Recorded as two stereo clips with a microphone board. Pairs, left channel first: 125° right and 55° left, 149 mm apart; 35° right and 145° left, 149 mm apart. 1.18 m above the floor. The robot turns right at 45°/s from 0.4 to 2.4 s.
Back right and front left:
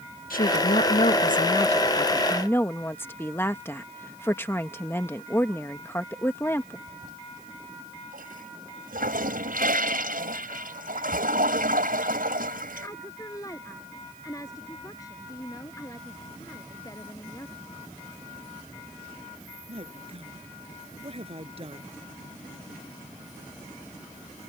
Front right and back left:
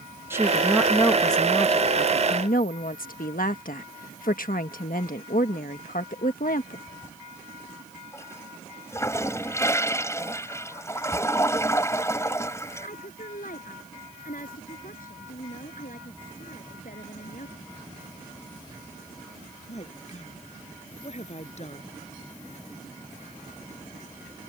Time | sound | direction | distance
0.3 | a woman speaking | 140° right | ?
6.9 | a toilet flushing | 35° left | ?
12.8 | a woman speaking | 60° right | ?
19.7 | a woman speaking | 5° left | ?